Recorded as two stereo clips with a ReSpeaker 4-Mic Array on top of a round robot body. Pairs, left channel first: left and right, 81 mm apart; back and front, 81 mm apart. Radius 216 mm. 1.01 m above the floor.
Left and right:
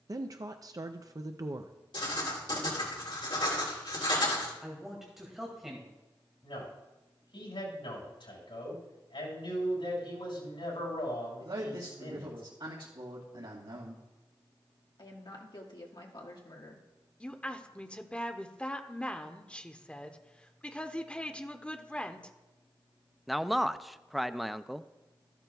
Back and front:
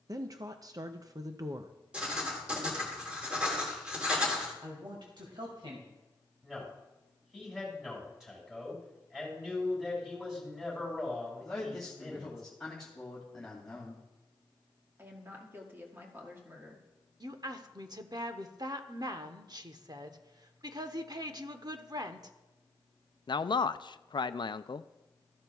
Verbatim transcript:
Then Trot started for the door. I want to help him. No, he had known Tycho and knew that he was never wrong. Without this, the river was unexplored and unknown. I am not guilty of my father's murder. You asked me to bear with that man, she said, because he paid you a good rent. Now march, cried my uncle.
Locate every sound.
0.1 s a woman speaking: 45° right, 0.5 m
1.9 s writing: 75° left, 3 m
4.6 s a man speaking: 5° right, 2.5 m
6.4 s a man speaking: 85° left, 6 m
11.4 s a man speaking: 95° right, 2.5 m
15.0 s a woman speaking: 60° left, 1.8 m
17.2 s a woman speaking: 15° left, 1.2 m
23.3 s a man speaking: straight behind, 0.6 m